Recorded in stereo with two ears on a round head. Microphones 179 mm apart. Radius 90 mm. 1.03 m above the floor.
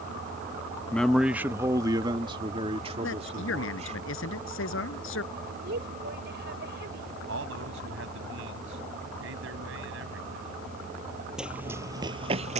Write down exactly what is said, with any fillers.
Memory should hold the events of a very troublesome That's your age. management, isn't it, Cesar? Sir. He's going to have a heavy. All those who had the means paid their way in everything.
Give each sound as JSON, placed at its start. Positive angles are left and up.
{"t": 0.9, "sound": "a man speaking", "side_deg": 5}
{"t": 3.0, "sound": "a man speaking", "side_deg": 70}
{"t": 5.3, "sound": "a woman speaking", "side_deg": -60}
{"t": 7.3, "sound": "a man speaking", "side_deg": -70}
{"t": 11.4, "sound": "running footsteps", "side_deg": -5}